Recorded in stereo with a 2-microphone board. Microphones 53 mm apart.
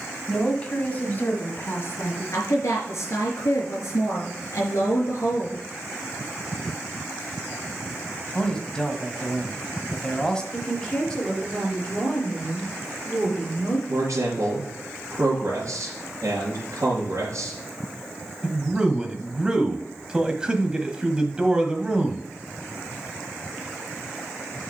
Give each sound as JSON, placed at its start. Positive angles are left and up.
{"t": 0.3, "sound": "a woman speaking", "side_deg": 15, "distance_m": 1.6}
{"t": 2.3, "sound": "a woman speaking", "side_deg": 65, "distance_m": 4.0}
{"t": 8.3, "sound": "a man speaking", "side_deg": 15, "distance_m": 1.2}
{"t": 10.5, "sound": "a woman speaking", "side_deg": 15, "distance_m": 3.5}
{"t": 13.9, "sound": "a man speaking", "side_deg": -70, "distance_m": 3.0}
{"t": 18.4, "sound": "a man speaking", "side_deg": -15, "distance_m": 1.0}